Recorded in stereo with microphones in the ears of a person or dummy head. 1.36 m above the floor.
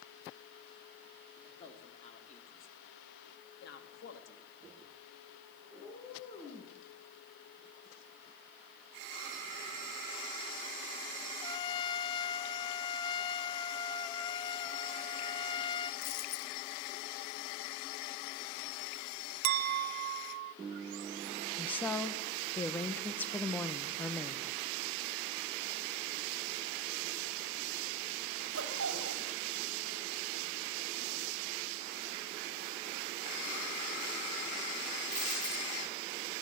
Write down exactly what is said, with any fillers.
both of our interest, in our quality. And so, the arrangements for the morning are made.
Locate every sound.
1.4 s a man speaking: 35° left (ahead or behind), 4 m; by 4.4 s 85° left, 2.5 m
5.7 s a cat meowing: 30° left (ahead or behind), 4.5 m
11.4 s a trumpet: 30° left (ahead or behind), 1.0 m
16.0 s a dropped coin: 60° left (ahead or behind), 1.8 m
19.4 s a clink: 55° right (ahead or behind), 0.7 m
21.6 s a woman speaking: 10° left (ahead or behind), 1.3 m
28.4 s a zipper: 75° right (ahead or behind), 2 m
35.1 s a dropped coin: 5° right (ahead or behind), 10 m